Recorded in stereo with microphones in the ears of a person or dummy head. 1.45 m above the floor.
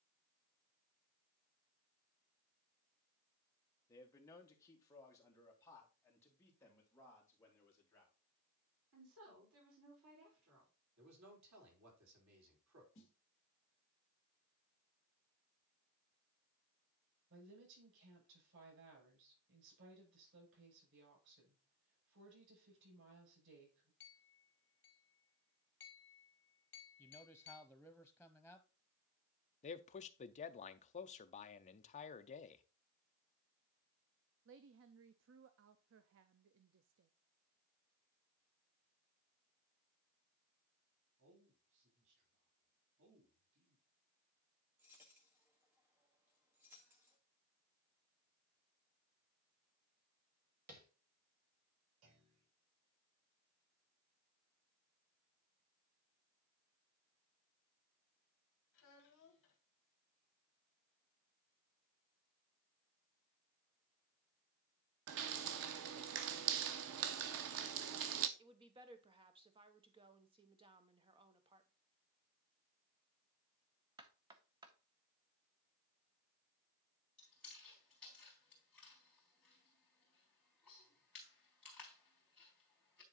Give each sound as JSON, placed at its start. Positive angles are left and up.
{"t": 3.9, "sound": "a man speaking", "side_deg": 20, "distance_m": 1.0}
{"t": 8.9, "sound": "a woman speaking", "side_deg": -80, "distance_m": 4.0}
{"t": 11.0, "sound": "a man speaking", "side_deg": -80, "distance_m": 3.5}
{"t": 12.9, "sound": "a snare drum", "side_deg": 35, "distance_m": 1.2}
{"t": 17.3, "sound": "a woman speaking", "side_deg": -60, "distance_m": 6.0}
{"t": 24.0, "sound": "a clink", "side_deg": 15, "distance_m": 0.8}
{"t": 27.0, "sound": "a man speaking", "side_deg": 0, "distance_m": 0.6}
{"t": 29.6, "sound": "a man speaking", "side_deg": 35, "distance_m": 0.6}
{"t": 34.5, "sound": "a woman speaking", "side_deg": -60, "distance_m": 0.5}
{"t": 41.2, "sound": "a man speaking", "side_deg": -65, "distance_m": 3.5}
{"t": 44.8, "sound": "keys jangling", "side_deg": -5, "distance_m": 1.8}
{"t": 50.7, "sound": "tapping", "side_deg": -45, "distance_m": 2.0}
{"t": 52.0, "sound": "a clunk", "side_deg": -75, "distance_m": 4.5}
{"t": 58.7, "sound": "a child speaking", "side_deg": 65, "distance_m": 1.9}
{"t": 65.1, "sound": "dripping", "side_deg": -60, "distance_m": 0.7}
{"t": 68.4, "sound": "a woman speaking", "side_deg": -25, "distance_m": 1.1}
{"t": 74.0, "sound": "knocking", "side_deg": -20, "distance_m": 1.0}
{"t": 77.2, "sound": "chewing", "side_deg": 10, "distance_m": 3.5}